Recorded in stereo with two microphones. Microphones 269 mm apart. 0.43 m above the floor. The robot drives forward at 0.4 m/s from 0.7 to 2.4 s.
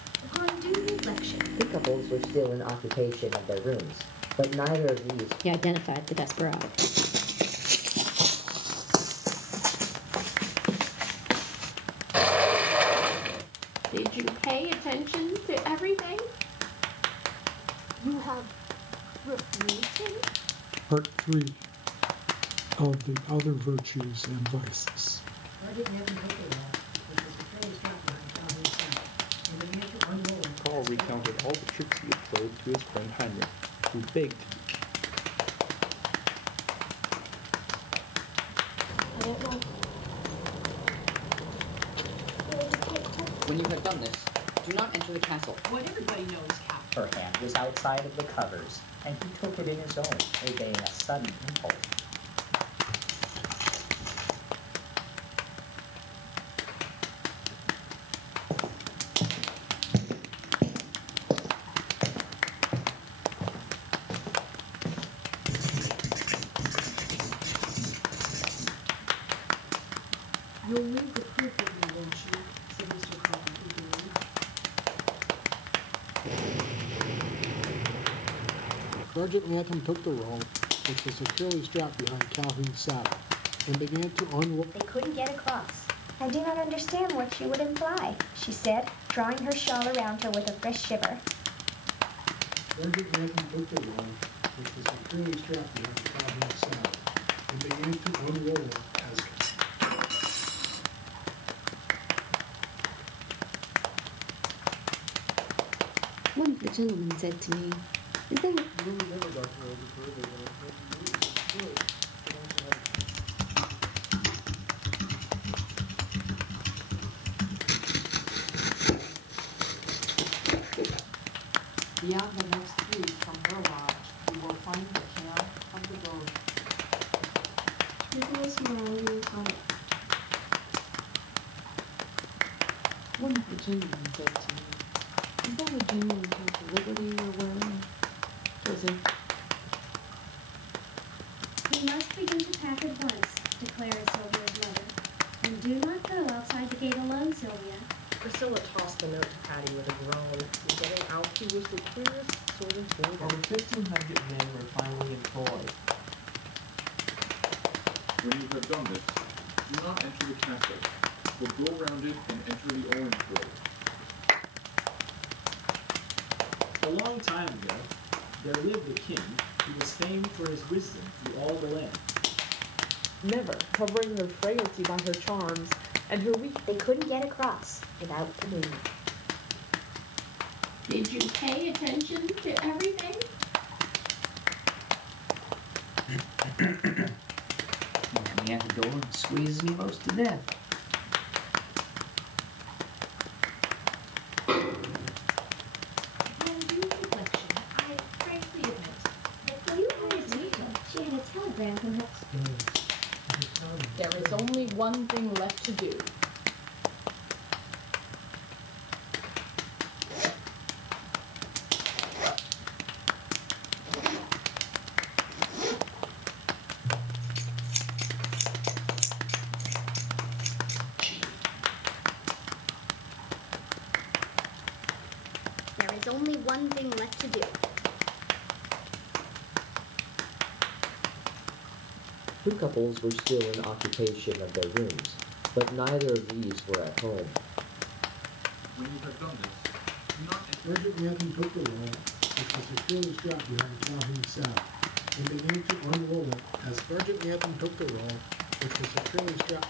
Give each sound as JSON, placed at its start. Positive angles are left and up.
{"t": 0.2, "sound": "a woman speaking", "side_deg": -55, "distance_m": 2.5}
{"t": 1.6, "sound": "a man speaking", "side_deg": -10, "distance_m": 1.4}
{"t": 5.4, "sound": "a woman speaking", "side_deg": 25, "distance_m": 0.9}
{"t": 6.8, "sound": "running footsteps", "side_deg": -40, "distance_m": 0.6}
{"t": 12.1, "sound": "a sliding door", "side_deg": -5, "distance_m": 0.5}
{"t": 13.9, "sound": "a woman speaking", "side_deg": 10, "distance_m": 1.5}
{"t": 18.0, "sound": "a woman speaking", "side_deg": -10, "distance_m": 1.4}
{"t": 20.9, "sound": "a man speaking", "side_deg": -20, "distance_m": 0.8}
{"t": 25.6, "sound": "a man speaking", "side_deg": -55, "distance_m": 3.0}
{"t": 30.6, "sound": "a man speaking", "side_deg": 30, "distance_m": 0.8}
{"t": 34.7, "sound": "a finger snap", "side_deg": -65, "distance_m": 3.5}
{"t": 38.9, "sound": "a child speaking", "side_deg": 20, "distance_m": 0.7}
{"t": 43.5, "sound": "a man speaking", "side_deg": -20, "distance_m": 1.3}
{"t": 45.6, "sound": "a woman speaking", "side_deg": -70, "distance_m": 3.0}
{"t": 47.0, "sound": "a man speaking", "side_deg": 10, "distance_m": 2.5}
{"t": 52.9, "sound": "tearing paper", "side_deg": 10, "distance_m": 4.0}
{"t": 58.5, "sound": "footsteps", "side_deg": -20, "distance_m": 1.3}
{"t": 65.5, "sound": "writing", "side_deg": -15, "distance_m": 2.0}
{"t": 70.6, "sound": "a woman speaking", "side_deg": -75, "distance_m": 5.0}
{"t": 76.2, "sound": "an explosion", "side_deg": -30, "distance_m": 0.8}
{"t": 79.2, "sound": "a man speaking", "side_deg": 20, "distance_m": 0.7}
{"t": 84.7, "sound": "a woman speaking", "side_deg": 5, "distance_m": 2.5}
{"t": 86.2, "sound": "a woman speaking", "side_deg": 5, "distance_m": 2.0}
{"t": 92.8, "sound": "a man speaking", "side_deg": -45, "distance_m": 6.0}
{"t": 99.4, "sound": "a clunk", "side_deg": -70, "distance_m": 0.9}
{"t": 106.4, "sound": "a woman speaking", "side_deg": -35, "distance_m": 0.9}
{"t": 108.7, "sound": "a man speaking", "side_deg": 20, "distance_m": 2.0}
{"t": 113.0, "sound": "typing on a keyboard", "side_deg": 30, "distance_m": 3.0}
{"t": 117.7, "sound": "chopping", "side_deg": 40, "distance_m": 0.8}
{"t": 122.0, "sound": "a woman speaking", "side_deg": 15, "distance_m": 3.5}
{"t": 128.0, "sound": "a woman speaking", "side_deg": -75, "distance_m": 3.5}
{"t": 133.2, "sound": "a woman speaking", "side_deg": 20, "distance_m": 1.6}
{"t": 139.1, "sound": "a clap", "side_deg": 15, "distance_m": 1.7}
{"t": 141.7, "sound": "a woman speaking", "side_deg": -35, "distance_m": 3.0}
{"t": 148.2, "sound": "a woman speaking", "side_deg": -50, "distance_m": 2.0}
{"t": 151.4, "sound": "a woman speaking", "side_deg": -35, "distance_m": 1.3}
{"t": 153.2, "sound": "a woman speaking", "side_deg": -10, "distance_m": 2.5}
{"t": 158.2, "sound": "a man speaking", "side_deg": -70, "distance_m": 5.0}
{"t": 164.3, "sound": "a clap", "side_deg": -25, "distance_m": 1.9}
{"t": 166.8, "sound": "a man speaking", "side_deg": -55, "distance_m": 4.5}
{"t": 173.2, "sound": "a woman speaking", "side_deg": 10, "distance_m": 1.2}
{"t": 176.7, "sound": "a woman speaking", "side_deg": 10, "distance_m": 2.0}
{"t": 180.9, "sound": "a woman speaking", "side_deg": -30, "distance_m": 3.5}
{"t": 186.1, "sound": "throat clearing", "side_deg": 60, "distance_m": 1.8}
{"t": 188.1, "sound": "a man speaking", "side_deg": 0, "distance_m": 3.0}
{"t": 194.5, "sound": "a snare drum", "side_deg": -5, "distance_m": 3.0}
{"t": 196.3, "sound": "a woman speaking", "side_deg": -40, "distance_m": 5.5}
{"t": 199.8, "sound": "a woman speaking", "side_deg": -50, "distance_m": 5.0}
{"t": 202.1, "sound": "a man speaking", "side_deg": -65, "distance_m": 6.0}
{"t": 204.0, "sound": "a woman speaking", "side_deg": -20, "distance_m": 2.5}
{"t": 210.1, "sound": "a zipper", "side_deg": -30, "distance_m": 2.5}
{"t": 216.8, "sound": "scissors", "side_deg": -25, "distance_m": 1.9}
{"t": 221.0, "sound": "whispering", "side_deg": -5, "distance_m": 2.5}
{"t": 225.8, "sound": "a woman speaking", "side_deg": 45, "distance_m": 1.0}
{"t": 232.4, "sound": "a man speaking", "side_deg": -20, "distance_m": 1.2}
{"t": 238.8, "sound": "a man speaking", "side_deg": -80, "distance_m": 3.5}
{"t": 240.6, "sound": "a man speaking", "side_deg": -50, "distance_m": 4.0}
{"t": 246.9, "sound": "a man speaking", "side_deg": -50, "distance_m": 1.5}